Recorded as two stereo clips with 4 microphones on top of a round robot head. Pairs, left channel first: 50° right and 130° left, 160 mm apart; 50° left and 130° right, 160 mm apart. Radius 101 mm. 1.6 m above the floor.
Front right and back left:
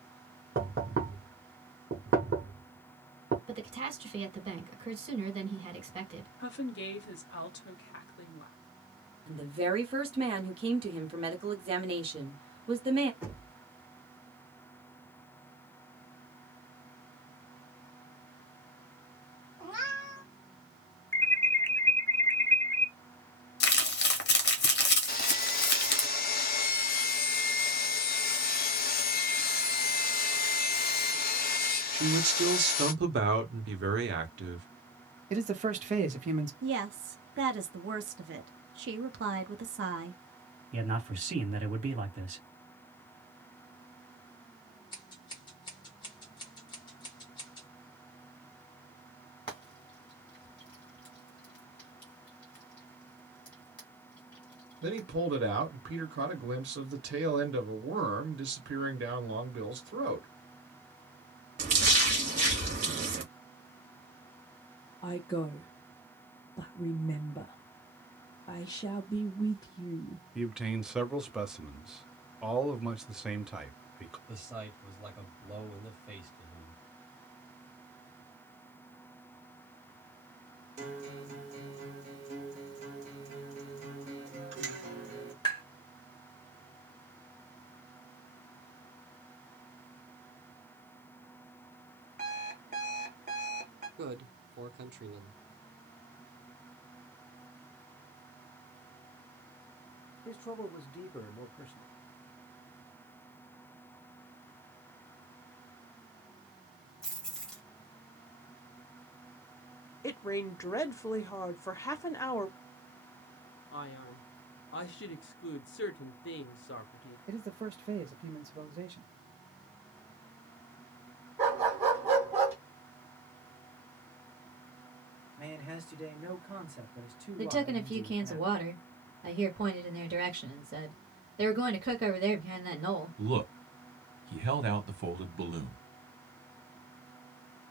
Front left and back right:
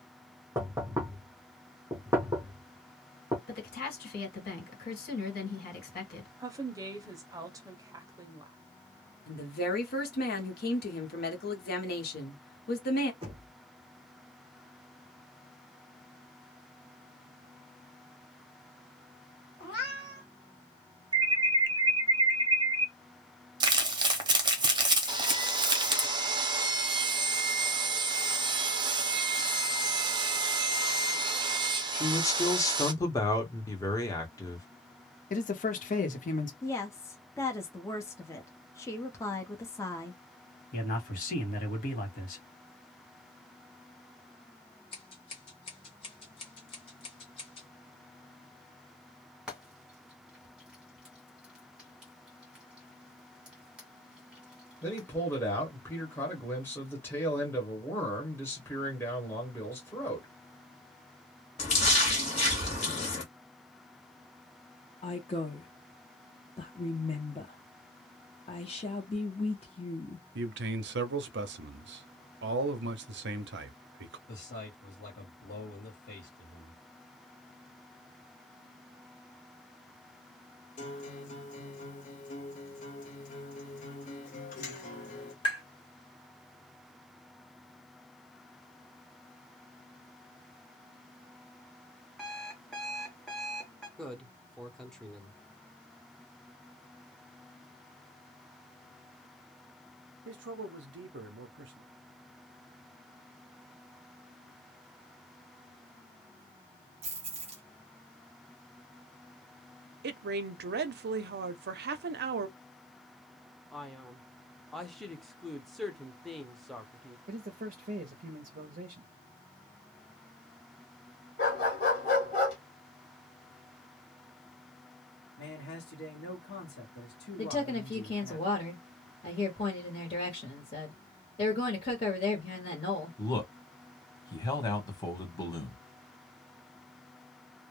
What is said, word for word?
But the catastrophe at the bank occurred sooner than he had expected. Puffin gave his alto cackling laugh. And the very first man who came to him for medical examination was the man... He would still stump about and be very active. It is the first phase of humans. Yes, that is the worst of it, she replied with a sigh. He had not foreseen that it would be like this. Then he pulled it out, and Peter caught a glimpse of the tail end of a worm disappearing down Long Bill's throat. I go, but remember, I shall be with you. He obtained several specimens, all of much the same type. The sight was like a blow in the face to him. Good for a countryman. His trouble was deeper and more personal. It rained dreadfully hard for half an hour. Ion, I should exclude certain things, Socrates. It is the first phase of human civilization. Man has today no concept that is too. They took in a few cans of water. Ahir pointed in their direction and said, "They were going to cook over there behind that knoll." Look. He held out the folded balloon.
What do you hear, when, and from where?
0.6 s knocking: 155° left, 0.8 m
3.5 s a woman speaking: 75° left, 1.4 m
6.4 s a woman speaking: 65° right, 0.6 m
9.3 s a woman speaking: 75° left, 1.0 m
13.2 s knocking: 155° right, 0.7 m
19.6 s a cat meowing: 65° left, 1.6 m
21.1 s an alarm: 115° right, 0.6 m
23.6 s crumpling: 70° right, 0.6 m
25.1 s sawing: 70° right, 0.5 m
31.9 s a man speaking: 120° left, 0.8 m
35.3 s a man speaking: 85° left, 0.8 m
36.6 s a woman speaking: 120° left, 0.5 m
40.7 s a man speaking: 85° left, 1.3 m
44.9 s scissors: 5° left, 0.9 m
49.5 s frying: 50° right, 1.5 m
54.8 s a man speaking: 125° left, 0.9 m
61.6 s a splash: 90° left, 1.2 m
65.0 s a woman speaking: 10° left, 0.6 m
70.3 s a man speaking: 140° right, 0.5 m
74.3 s a man speaking: 50° left, 1.2 m
80.8 s a guitar: 85° left, 0.9 m
85.4 s tapping: 5° left, 0.8 m
92.2 s an alarm clock: 130° left, 0.9 m
94.0 s a man speaking: 135° left, 0.8 m
100.2 s a man speaking: 130° right, 0.5 m
107.0 s keys jangling: 130° right, 0.5 m
110.0 s a woman speaking: 120° right, 0.5 m
113.7 s a man speaking: 40° right, 0.5 m
117.3 s a man speaking: 175° right, 0.5 m
121.4 s a dog barking: 60° left, 1.8 m
125.4 s a man speaking: 65° left, 0.9 m
127.4 s a woman speaking: 95° left, 1.0 m
133.2 s a man speaking: 115° left, 1.0 m